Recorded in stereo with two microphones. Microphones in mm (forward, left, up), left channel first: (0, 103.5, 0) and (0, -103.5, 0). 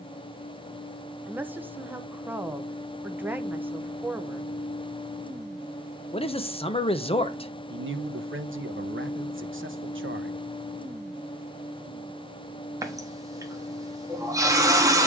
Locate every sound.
1.3 s a woman speaking: 10° right (ahead or behind), 0.8 m
6.1 s a man speaking: 25° left (ahead or behind), 0.7 m
7.7 s a man speaking: 70° right (ahead or behind), 0.7 m
12.8 s a running tap: 15° right (ahead or behind), 1.1 m